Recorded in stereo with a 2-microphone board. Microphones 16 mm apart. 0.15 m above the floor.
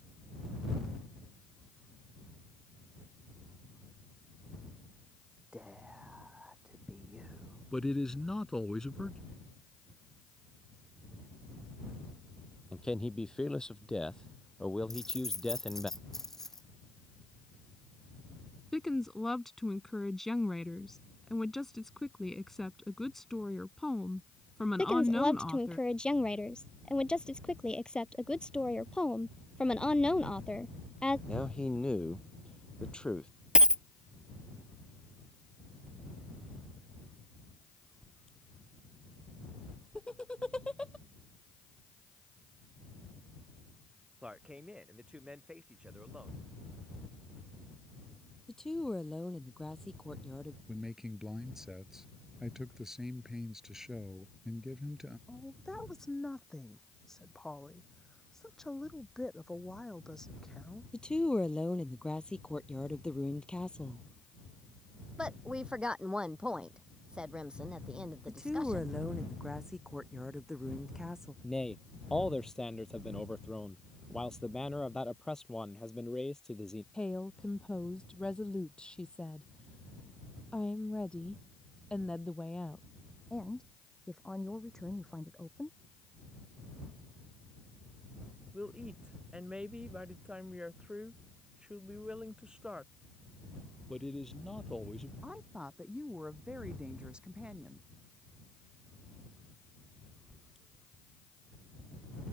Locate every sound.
5.5 s whispering: 75° right (ahead or behind)
7.7 s a man speaking: 35° left (ahead or behind)
12.7 s a man speaking: 50° left (ahead or behind)
14.9 s keys jangling: 20° left (ahead or behind)
18.7 s a woman speaking: 20° left (ahead or behind)
24.8 s a woman speaking: 65° left (ahead or behind)
31.3 s a man speaking: 75° left (ahead or behind)
33.5 s a dropped coin: 75° right (ahead or behind)
40.0 s laughter: 75° left (ahead or behind)
44.2 s a man speaking: 75° right (ahead or behind)
48.5 s a woman speaking: 30° left (ahead or behind)
50.7 s a man speaking: 25° right (ahead or behind)
55.3 s a woman speaking: 30° left (ahead or behind)
60.9 s a woman speaking: 70° left (ahead or behind)
65.2 s a woman speaking: 70° right (ahead or behind)
68.3 s a woman speaking: 30° right (ahead or behind)
71.4 s a man speaking: 30° left (ahead or behind)
76.9 s a woman speaking: 70° left (ahead or behind)
83.3 s a woman speaking: 30° left (ahead or behind)
88.5 s a woman speaking: 70° right (ahead or behind)
93.9 s a man speaking: 25° left (ahead or behind)
95.2 s a woman speaking: 80° right